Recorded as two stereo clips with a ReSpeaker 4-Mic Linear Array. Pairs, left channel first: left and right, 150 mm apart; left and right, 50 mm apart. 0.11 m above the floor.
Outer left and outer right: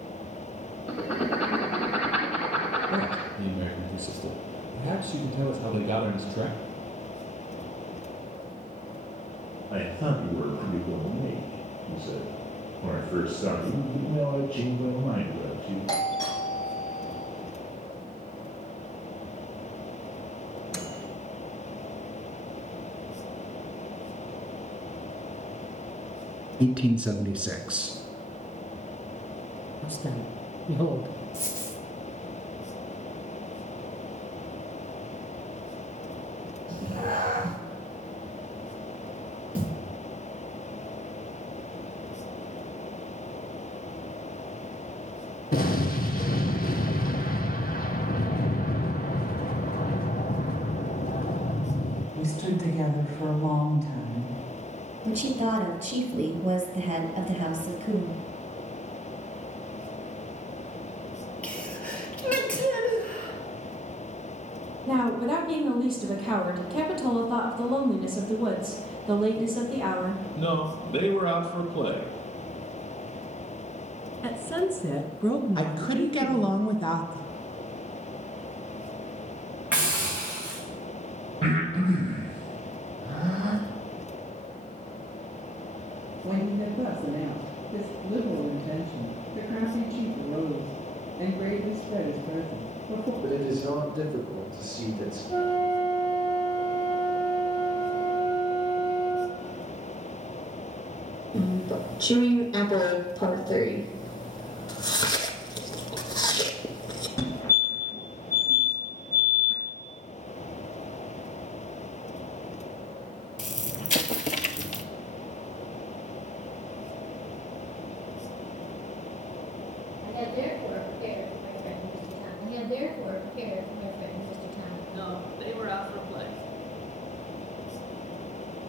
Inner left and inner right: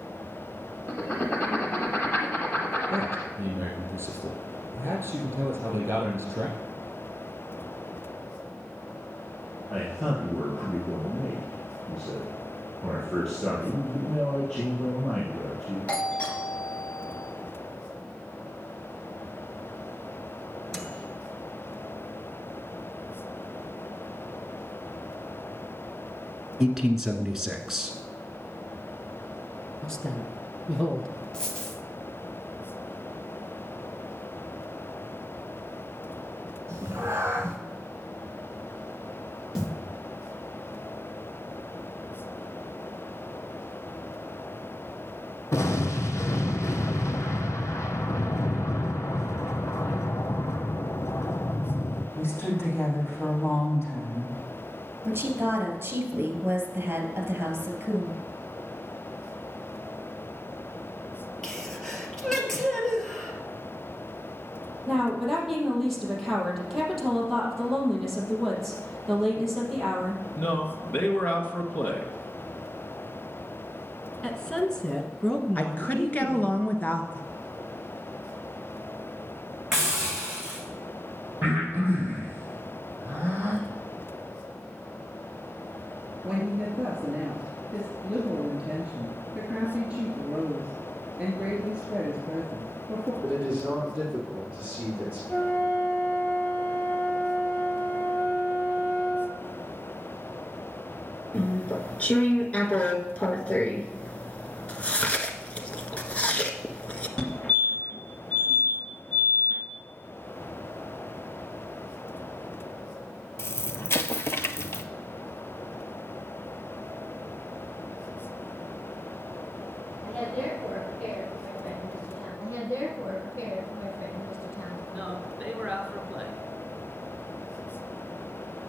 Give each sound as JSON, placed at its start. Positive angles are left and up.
{"t": 0.9, "sound": "writing", "side_deg": 45, "distance_m": 1.9}
{"t": 2.9, "sound": "a man speaking", "side_deg": -55, "distance_m": 4.0}
{"t": 9.7, "sound": "a man speaking", "side_deg": 10, "distance_m": 2.5}
{"t": 15.9, "sound": "a doorbell", "side_deg": 25, "distance_m": 3.0}
{"t": 20.7, "sound": "a microwave", "side_deg": 5, "distance_m": 1.4}
{"t": 26.6, "sound": "a man speaking", "side_deg": -5, "distance_m": 1.2}
{"t": 29.8, "sound": "a man speaking", "side_deg": 10, "distance_m": 1.3}
{"t": 31.3, "sound": "a dropped coin", "side_deg": 15, "distance_m": 2.0}
{"t": 36.7, "sound": "a cat meowing", "side_deg": -60, "distance_m": 3.0}
{"t": 39.5, "sound": "a thud", "side_deg": -10, "distance_m": 3.0}
{"t": 45.5, "sound": "an explosion", "side_deg": 80, "distance_m": 0.7}
{"t": 52.1, "sound": "a woman speaking", "side_deg": 50, "distance_m": 5.0}
{"t": 55.0, "sound": "a woman speaking", "side_deg": -45, "distance_m": 3.0}
{"t": 61.4, "sound": "a sneeze", "side_deg": 10, "distance_m": 3.0}
{"t": 64.9, "sound": "a woman speaking", "side_deg": 0, "distance_m": 3.5}
{"t": 70.4, "sound": "a man speaking", "side_deg": 40, "distance_m": 1.9}
{"t": 74.2, "sound": "a woman speaking", "side_deg": 15, "distance_m": 1.3}
{"t": 75.5, "sound": "a woman speaking", "side_deg": 35, "distance_m": 1.3}
{"t": 79.7, "sound": "a hiss", "side_deg": -10, "distance_m": 4.5}
{"t": 81.4, "sound": "breathing", "side_deg": -40, "distance_m": 5.0}
{"t": 86.2, "sound": "a woman speaking", "side_deg": -20, "distance_m": 2.5}
{"t": 93.2, "sound": "a man speaking", "side_deg": -25, "distance_m": 5.5}
{"t": 95.3, "sound": "a flute", "side_deg": 35, "distance_m": 2.5}
{"t": 101.3, "sound": "chewing", "side_deg": 30, "distance_m": 1.0}
{"t": 107.2, "sound": "a fire alarm", "side_deg": 20, "distance_m": 2.0}
{"t": 113.4, "sound": "an explosion", "side_deg": 55, "distance_m": 0.6}
{"t": 120.0, "sound": "a woman speaking", "side_deg": 25, "distance_m": 4.0}
{"t": 122.4, "sound": "a woman speaking", "side_deg": 65, "distance_m": 4.0}
{"t": 124.9, "sound": "a man speaking", "side_deg": -30, "distance_m": 2.0}